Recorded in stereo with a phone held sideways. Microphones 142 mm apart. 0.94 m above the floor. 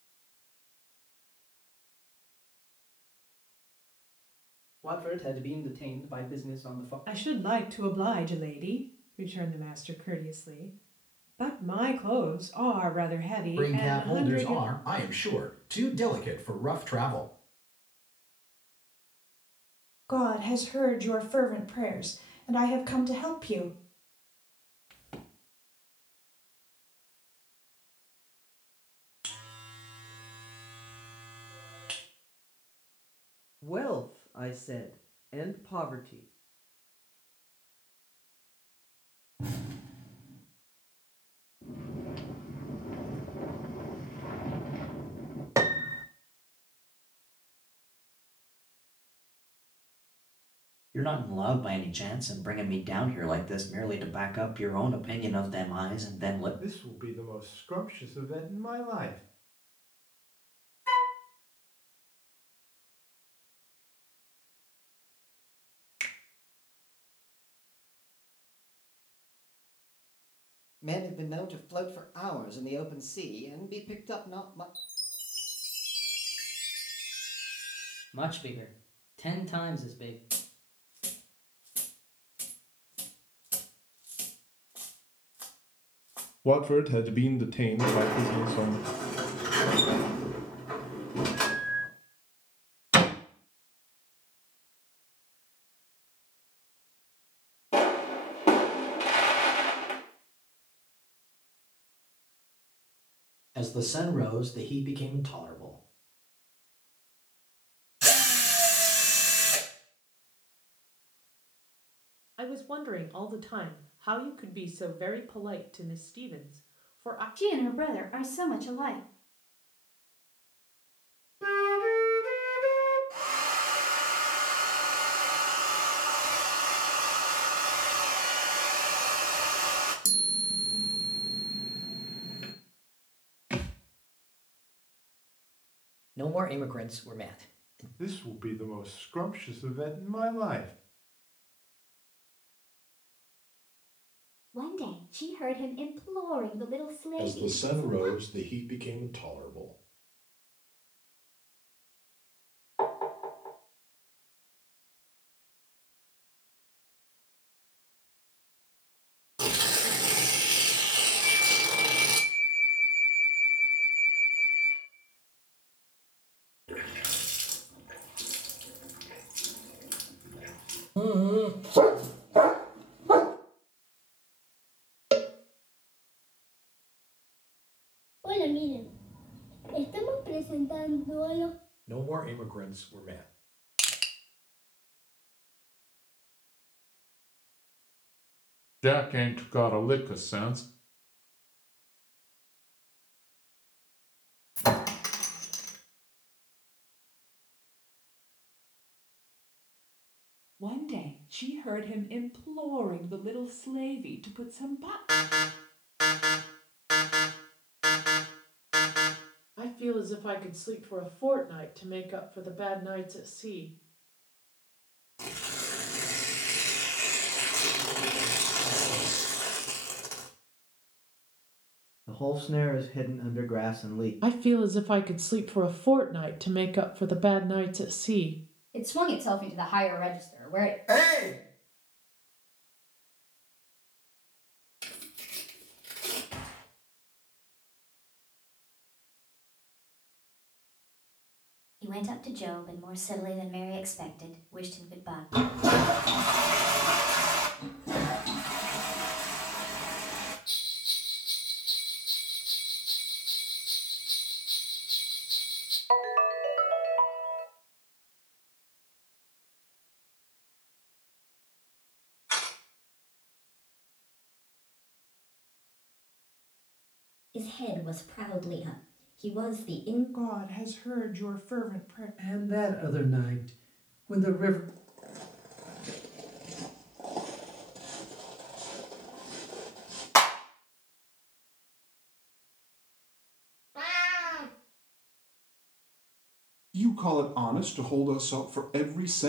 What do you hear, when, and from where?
4.8 s a man speaking: 5° left (ahead or behind), 2.5 m; by 7.0 s 30° left (ahead or behind), 1.9 m
7.1 s a woman speaking: 65° right (ahead or behind), 1.0 m
13.6 s a man speaking: 25° left (ahead or behind), 1.7 m
20.1 s a woman speaking: 30° left (ahead or behind), 1.6 m
24.9 s a crack: centre (ahead or behind), 2.0 m
29.2 s a buzzer: 10° right (ahead or behind), 0.8 m
33.6 s a woman speaking: 15° left (ahead or behind), 0.6 m
39.4 s an explosion: 15° right (ahead or behind), 1.4 m
41.6 s snoring: 75° left (ahead or behind), 1.1 m
45.6 s a piano: 20° right (ahead or behind), 0.5 m
50.9 s a man speaking: centre (ahead or behind), 1.8 m
56.6 s a man speaking: 20° right (ahead or behind), 1.2 m
60.9 s a flute: 15° left (ahead or behind), 2 m
66.0 s a finger snap: 60° right (ahead or behind), 1.0 m
70.8 s a man speaking: 40° left (ahead or behind), 1.0 m
74.8 s a chime: 75° left (ahead or behind), 1.0 m
78.1 s a man speaking: 50° left (ahead or behind), 1.1 m
80.3 s a dropped coin: 15° right (ahead or behind), 0.9 m
86.5 s a man speaking: 65° left (ahead or behind), 0.7 m
87.8 s a sliding door: 5° left (ahead or behind), 1.8 m
92.9 s a door slam: 15° right (ahead or behind), 1.8 m
97.7 s a pop: 50° left (ahead or behind), 1.5 m
103.5 s a man speaking: 5° right (ahead or behind), 1.9 m
108.0 s a drill: 5° right (ahead or behind), 3 m
112.4 s a woman speaking: 30° right (ahead or behind), 1.0 m
117.4 s a woman speaking: 55° left (ahead or behind), 1.2 m
121.4 s a flute: centre (ahead or behind), 2.5 m
123.1 s a hair dryer: 85° right, 0.9 m
130.1 s a chime: 70° left (ahead or behind), 0.7 m
133.5 s a thud: 10° right (ahead or behind), 0.8 m
136.2 s a man speaking: 5° right (ahead or behind), 0.9 m
138.0 s a man speaking: centre (ahead or behind), 1.1 m
144.5 s a woman speaking: 15° left (ahead or behind), 2 m
147.2 s a man speaking: 75° right (ahead or behind), 1.0 m
152.8 s tapping: 30° left (ahead or behind), 0.7 m
159.4 s tearing paper: 30° right (ahead or behind), 0.7 m
161.2 s a flute: 50° left (ahead or behind), 0.9 m
166.7 s a running tap: 75° right (ahead or behind), 0.9 m
171.0 s a dog barking: 40° right (ahead or behind), 0.6 m
175.1 s a cowbell: 45° right (ahead or behind), 0.5 m
178.2 s a child speaking: 20° left (ahead or behind), 2.5 m
181.9 s a man speaking: 20° right (ahead or behind), 1.2 m
183.8 s crushing: centre (ahead or behind), 0.6 m
188.8 s a man speaking: 15° left (ahead or behind), 0.8 m
194.6 s a clink: 25° left (ahead or behind), 0.6 m
200.6 s a woman speaking: 45° right (ahead or behind), 1.1 m
205.1 s an alarm: 5° right (ahead or behind), 2.5 m
209.6 s a woman speaking: 35° left (ahead or behind), 2 m
215.2 s tearing paper: 20° left (ahead or behind), 0.6 m
222.1 s a man speaking: 30° left (ahead or behind), 0.8 m
224.2 s a woman speaking: 40° right (ahead or behind), 0.5 m
228.7 s a woman speaking: 50° left (ahead or behind), 1.4 m
230.9 s a shout: 20° left (ahead or behind), 1.9 m
234.8 s tearing paper: 30° left (ahead or behind), 2 m
236.3 s a gunshot: 10° left (ahead or behind), 2 m
241.8 s a woman speaking: centre (ahead or behind), 2.5 m
245.3 s a toilet flushing: 25° right (ahead or behind), 1.1 m
247.6 s a toilet flushing: 20° left (ahead or behind), 2 m
250.5 s a bell: 30° left (ahead or behind), 0.7 m
255.9 s a ringtone: 65° right (ahead or behind), 0.6 m
262.3 s a camera shutter: 20° left (ahead or behind), 2 m
267.3 s a woman speaking: 40° left (ahead or behind), 3 m
270.1 s a woman speaking: 15° left (ahead or behind), 1.3 m
272.2 s a man speaking: 5° right (ahead or behind), 2.5 m
274.7 s footsteps: 25° right (ahead or behind), 0.9 m; by 280.1 s 10° left (ahead or behind), 2.5 m
280.1 s a clap: 20° left (ahead or behind), 1.7 m
283.8 s a cat meowing: centre (ahead or behind), 2.0 m
286.7 s a man speaking: 40° right (ahead or behind), 1.0 m